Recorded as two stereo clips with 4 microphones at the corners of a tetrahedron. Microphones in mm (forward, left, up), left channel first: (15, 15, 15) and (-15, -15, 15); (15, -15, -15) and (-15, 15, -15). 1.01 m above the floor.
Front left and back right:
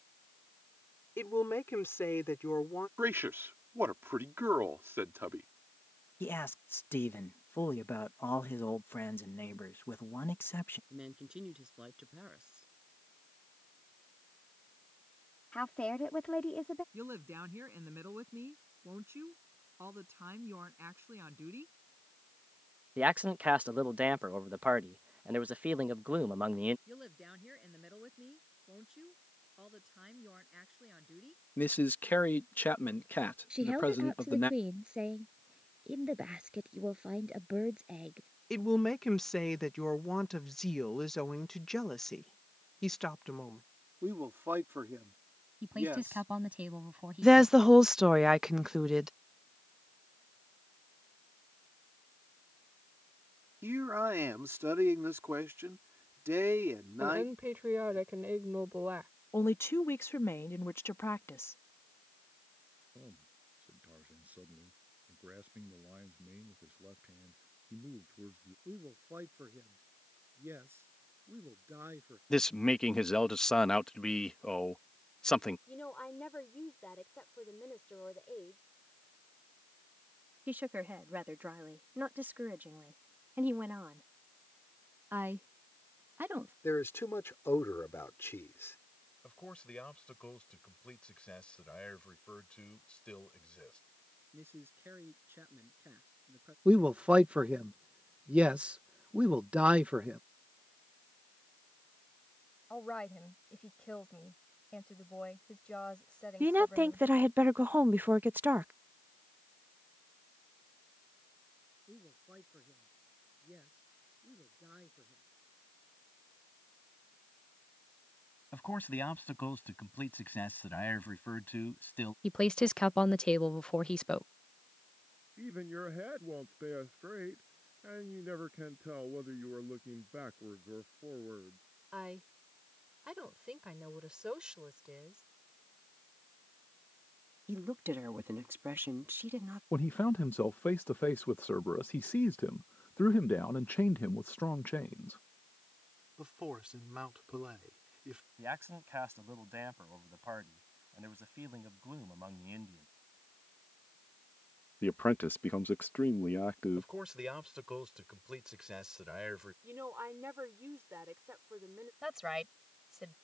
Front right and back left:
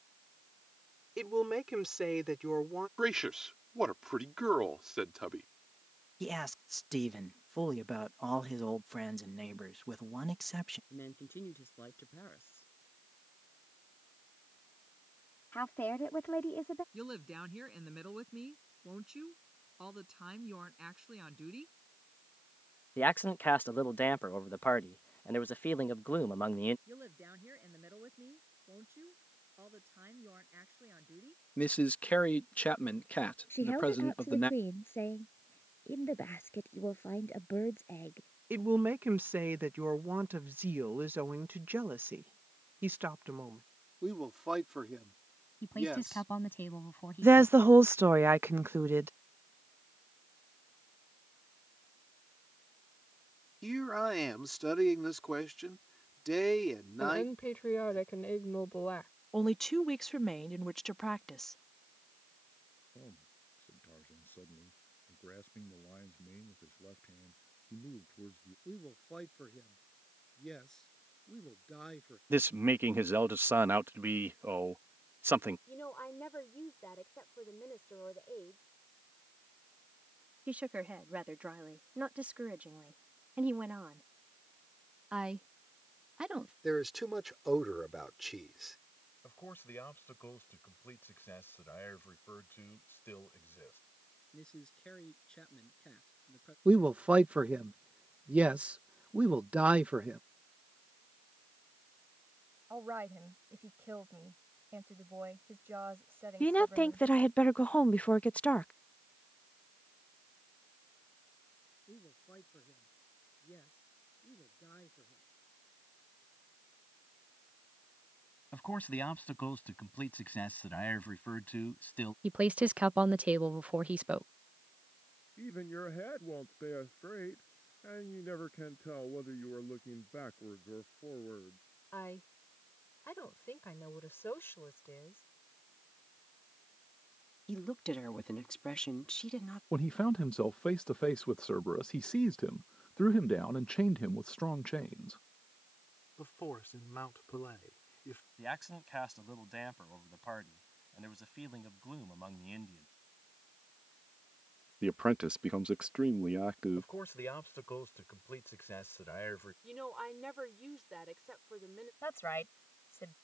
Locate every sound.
1.2 s a woman speaking: 60° left
3.0 s a man speaking: 145° right
6.2 s a man speaking: 45° left
10.9 s a woman speaking: 65° right
15.5 s a woman speaking: 15° right
16.9 s a woman speaking: 145° right
23.0 s a man speaking: 85° right
26.9 s a woman speaking: 145° left
31.6 s a man speaking: 5° left
33.5 s a woman speaking: 65° right
38.5 s a woman speaking: 125° left
44.0 s a man speaking: 145° right
45.6 s a woman speaking: 75° right
47.2 s a woman speaking: 150° left
53.6 s a man speaking: 130° right
57.0 s a woman speaking: 95° right
59.3 s a woman speaking: 40° left
63.0 s a man speaking: 85° right
68.7 s a man speaking: 120° right
72.3 s a man speaking: 120° left
75.7 s a woman speaking: 15° right
80.5 s a woman speaking: 170° right
85.1 s a woman speaking: 155° right
86.6 s a man speaking: 50° left
89.2 s a man speaking: 20° right
94.3 s a man speaking: 110° right
96.7 s a man speaking: straight behind
102.7 s a woman speaking: 110° left
106.4 s a woman speaking: 100° right
111.9 s a man speaking: 70° right
118.5 s a man speaking: 5° left
122.2 s a woman speaking: 105° left
125.4 s a man speaking: 80° right
131.9 s a woman speaking: 65° right
137.5 s a woman speaking: 115° right
139.7 s a man speaking: 15° left
146.2 s a man speaking: 70° right
148.4 s a man speaking: 140° right
154.8 s a man speaking: 75° left
156.8 s a man speaking: 60° right
159.6 s a woman speaking: 145° right
162.0 s a woman speaking: 55° right